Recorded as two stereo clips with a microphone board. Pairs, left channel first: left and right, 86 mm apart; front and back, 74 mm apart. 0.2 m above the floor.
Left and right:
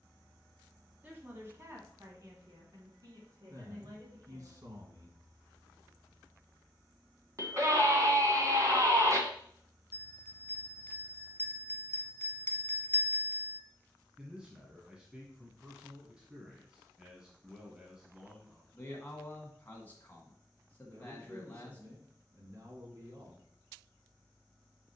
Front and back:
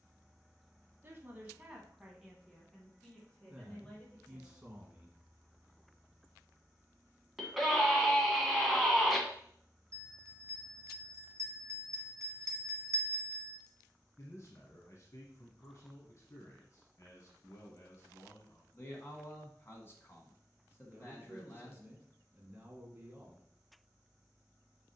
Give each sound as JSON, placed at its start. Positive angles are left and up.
{"t": 1.0, "sound": "a woman speaking", "azimuth_deg": -145, "distance_m": 1.8}
{"t": 3.5, "sound": "a man speaking", "azimuth_deg": -110, "distance_m": 1.5}
{"t": 7.4, "sound": "a scream", "azimuth_deg": -90, "distance_m": 2.0}
{"t": 9.9, "sound": "a bell", "azimuth_deg": 150, "distance_m": 1.1}
{"t": 14.2, "sound": "a man speaking", "azimuth_deg": -15, "distance_m": 1.4}
{"t": 18.7, "sound": "a man speaking", "azimuth_deg": 35, "distance_m": 1.6}
{"t": 20.9, "sound": "a man speaking", "azimuth_deg": -125, "distance_m": 2.0}